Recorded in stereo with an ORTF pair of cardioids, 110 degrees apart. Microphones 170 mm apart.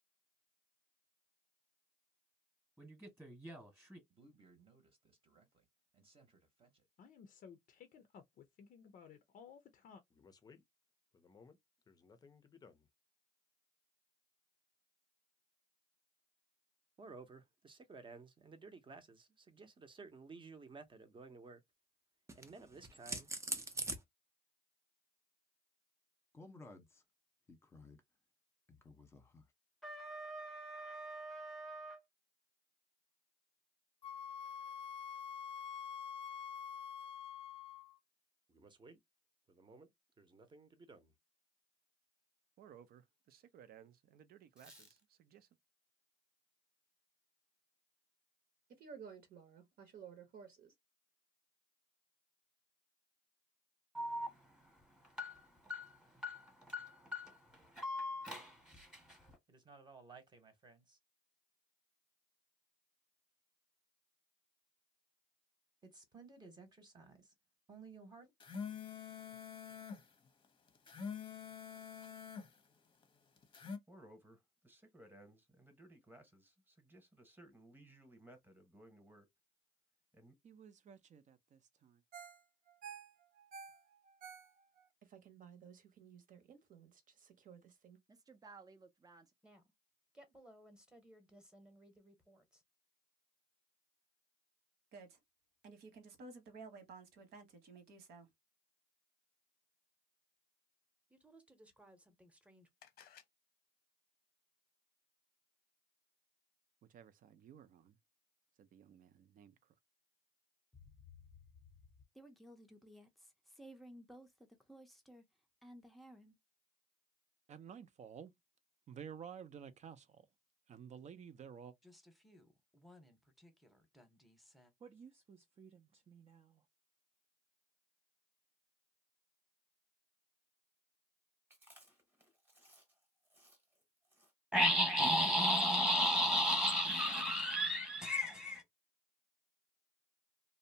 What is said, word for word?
When you get there, yell, shriek. Bluebeard noticed this directly and sent her to fetch it. I am so taken up with thinking about it all the time. We must wait. For the moment, there's nothing to be done. Moreover, the cigarette ends and the dirty glasses suggested a certain leisurely method of going to work, and men of this kind... Comrades, he cried, and there was a hush. We must wait. For the moment, there's nothing to be done. Moreover, the cigarette ends and the dirty glasses suggested... If you are going tomorrow, I shall order horses. It is not at all likely, my friends. It's splendid as exercise, only you'll hardly... Moreover, the cigarette ends and the dirty glasses suggested a certain leisurely method of going to work, and... He was wretched at this time. If I can buy those who can use their influence to secure this thing... Mister Bowley looked round. Now, get below and study your dissent and read the reports. Good. And if you can dispose of the railway bonds to advantage, you may do so. You told us to describe something strange. Whichever side you are on, said the young man named Crook. They were gilded oubliettes, savouring both of the cloister and the harem. At nightfall, they arrived in a castle, and the lady thereof... Just a few. One in particular, Dundee said. What use was freedom to me now?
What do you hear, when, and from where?
2.8 s a man speaking: 5° right, 1.1 m
4.1 s a man speaking: 35° right, 0.9 m
7.0 s a woman speaking: 55° left, 0.5 m
10.1 s a man speaking: 25° left, 0.6 m
17.0 s a man speaking: 30° right, 0.7 m
22.3 s tearing paper: 15° right, 0.5 m
26.3 s a man speaking: 15° left, 0.8 m
29.8 s a trumpet: 5° left, 0.7 m
34.0 s a flute: 35° left, 0.6 m
38.5 s a man speaking: 25° right, 0.8 m
42.6 s a man speaking: 65° right, 0.5 m
44.6 s a squeak: 5° right, 1.1 m
48.7 s a woman speaking: 65° right, 0.8 m
54.0 s an alarm: 5° right, 1.1 m
59.5 s a man speaking: 25° right, 0.9 m
65.8 s a woman speaking: 25° right, 1.0 m
68.4 s a phone buzzing: 30° left, 0.7 m
73.9 s a man speaking: 10° right, 1.1 m
80.4 s a woman speaking: 45° right, 0.5 m
82.1 s a ringtone: 55° right, 0.7 m
85.0 s a woman speaking: 55° right, 0.9 m
88.1 s a woman speaking: 20° right, 0.5 m
89.4 s a woman speaking: 5° right, 0.9 m
94.9 s a woman speaking: 70° right, 1.1 m
101.1 s a woman speaking: 5° right, 0.8 m
102.8 s a camera shutter: 65° left, 0.7 m
106.8 s a man speaking: 55° right, 0.5 m
110.7 s an explosion: 5° left, 0.7 m
112.2 s a woman speaking: straight ahead, 0.5 m
117.5 s a man speaking: 45° right, 0.5 m
121.8 s a woman speaking: straight ahead, 0.9 m
124.8 s a woman speaking: 35° right, 0.5 m
131.5 s chewing: 10° right, 1.0 m
134.5 s a scream: 5° right, 1.1 m